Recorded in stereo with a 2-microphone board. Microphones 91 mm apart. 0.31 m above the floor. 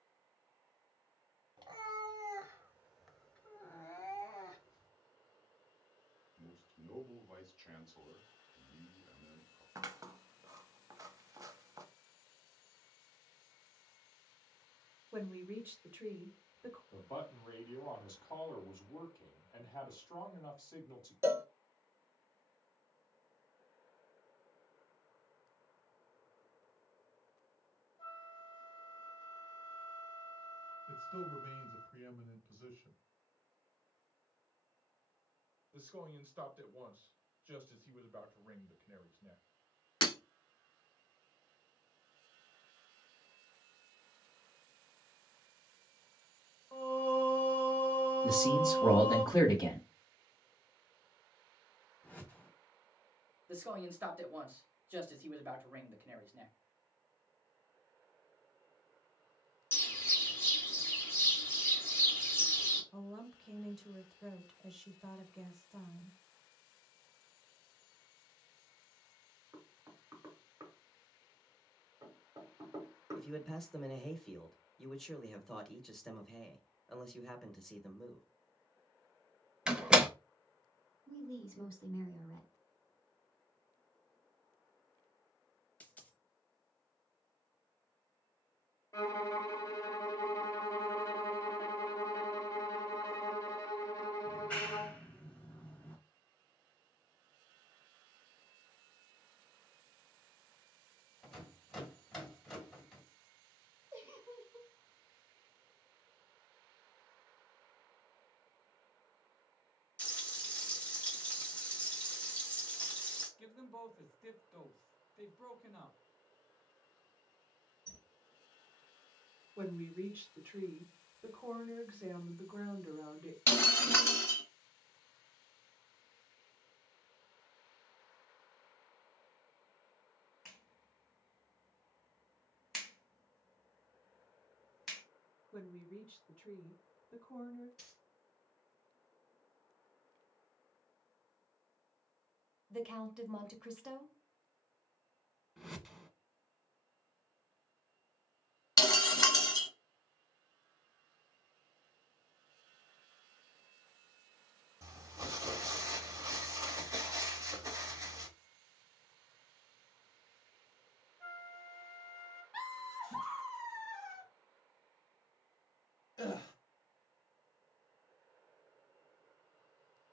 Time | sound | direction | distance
1.6 | a cat meowing | 60° right (ahead or behind) | 1.0 m
6.4 | a man speaking | 5° right (ahead or behind) | 1.3 m
9.8 | scissors | 40° right (ahead or behind) | 0.6 m
15.1 | a woman speaking | 20° right (ahead or behind) | 1.0 m
16.9 | a man speaking | 35° left (ahead or behind) | 1.9 m
21.2 | a cowbell | 25° right (ahead or behind) | 0.5 m
28.0 | a flute | 60° left (ahead or behind) | 0.9 m
30.9 | a man speaking | 20° right (ahead or behind) | 1.3 m
35.7 | a man speaking | 20° right (ahead or behind) | 1.1 m
40.0 | breaking glass | 65° left (ahead or behind) | 0.8 m
46.7 | singing | 20° left (ahead or behind) | 0.7 m
48.2 | a man speaking | 40° left (ahead or behind) | 1.9 m
52.0 | a whoosh | 20° left (ahead or behind) | 2 m
53.5 | a man speaking | 20° right (ahead or behind) | 1.1 m
59.7 | a bird | 25° left (ahead or behind) | 1.0 m
62.9 | a woman speaking | centre (ahead or behind) | 0.9 m
69.5 | knocking | 35° right (ahead or behind) | 1.0 m
73.2 | a man speaking | 5° left (ahead or behind) | 0.9 m
79.7 | a door slam | 10° right (ahead or behind) | 0.6 m
81.1 | a woman speaking | 30° left (ahead or behind) | 2 m
85.8 | a dropped coin | 15° left (ahead or behind) | 0.8 m
88.9 | a violin | 35° left (ahead or behind) | 0.7 m
94.2 | a clap | 15° left (ahead or behind) | 1.4 m
101.2 | a rattle | 5° left (ahead or behind) | 1.3 m
103.9 | a giggle | 20° right (ahead or behind) | 1.2 m
110.0 | frying | 15° left (ahead or behind) | 1.8 m
113.4 | a man speaking | centre (ahead or behind) | 1.4 m
117.9 | a squeak | 50° left (ahead or behind) | 1.9 m
119.6 | a woman speaking | 20° right (ahead or behind) | 1.3 m
123.5 | breaking glass | 30° left (ahead or behind) | 1.2 m
130.4 | a clap | centre (ahead or behind) | 2 m
135.5 | a woman speaking | 15° left (ahead or behind) | 1.6 m
137.8 | a dropped coin | centre (ahead or behind) | 1.9 m
142.7 | a woman speaking | 10° right (ahead or behind) | 1.0 m
145.6 | a whoosh | centre (ahead or behind) | 0.6 m
148.8 | breaking glass | 45° left (ahead or behind) | 1.0 m
154.8 | crumpling | 35° right (ahead or behind) | 0.8 m
161.2 | a flute | centre (ahead or behind) | 1.6 m
162.5 | laughter | centre (ahead or behind) | 2.5 m
166.2 | a gasp | 45° left (ahead or behind) | 0.8 m